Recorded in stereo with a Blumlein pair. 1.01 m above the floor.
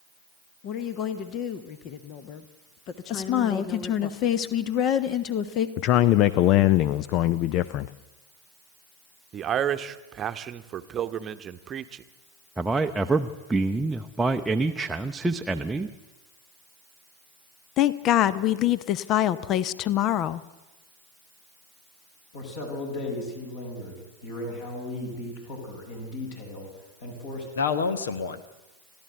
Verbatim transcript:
"What are you going to do?" repeated Milburn. But the Chinaman a smile can no turn response. A face we dread into a fake. Trying to make a landing was going to be different. The Irish passion for pilgrimage and preaching. Have I ever been, by any chance, his enemy? Thank God we leave this vile place tomorrow. For several days he lingered, hearing how Lee beat Hooker in detail and forced... Now lonesome one,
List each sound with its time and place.
0.6 s a woman speaking: 35° left, 1.1 m
3.1 s a woman speaking: 35° left, 1.3 m
5.8 s a man speaking: 40° left, 0.5 m
9.3 s a man speaking: 25° right, 1.1 m
12.6 s a man speaking: 5° right, 0.8 m
17.8 s a woman speaking: 35° left, 0.7 m
22.3 s a man speaking: 50° left, 7 m
27.6 s a man speaking: 60° left, 1.2 m